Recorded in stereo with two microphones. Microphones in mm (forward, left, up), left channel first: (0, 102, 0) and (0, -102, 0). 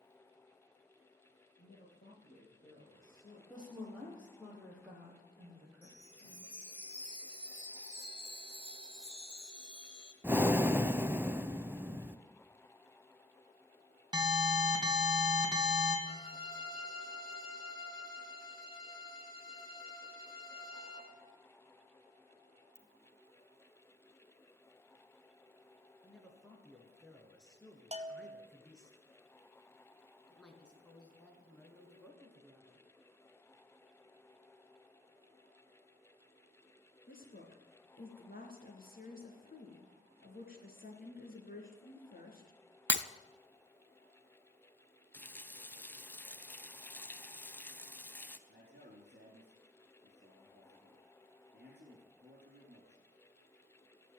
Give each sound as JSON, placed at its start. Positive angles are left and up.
{"t": 1.6, "sound": "a man speaking", "side_deg": 50, "distance_m": 7.0}
{"t": 3.5, "sound": "a woman speaking", "side_deg": -5, "distance_m": 5.0}
{"t": 5.8, "sound": "a chime", "side_deg": -25, "distance_m": 1.7}
{"t": 10.2, "sound": "breathing", "side_deg": -10, "distance_m": 0.7}
{"t": 14.1, "sound": "an alarm", "side_deg": -20, "distance_m": 3.0}
{"t": 16.1, "sound": "a violin", "side_deg": -45, "distance_m": 3.0}
{"t": 22.8, "sound": "a ringtone", "side_deg": 65, "distance_m": 1.9}
{"t": 26.0, "sound": "a man speaking", "side_deg": 5, "distance_m": 2.5}
{"t": 27.9, "sound": "a bell", "side_deg": -35, "distance_m": 0.8}
{"t": 30.3, "sound": "a woman speaking", "side_deg": 5, "distance_m": 2.5}
{"t": 37.1, "sound": "a woman speaking", "side_deg": 45, "distance_m": 3.0}
{"t": 42.9, "sound": "breaking glass", "side_deg": 65, "distance_m": 0.6}
{"t": 45.1, "sound": "a running tap", "side_deg": 10, "distance_m": 0.7}
{"t": 48.5, "sound": "a man speaking", "side_deg": -55, "distance_m": 6.0}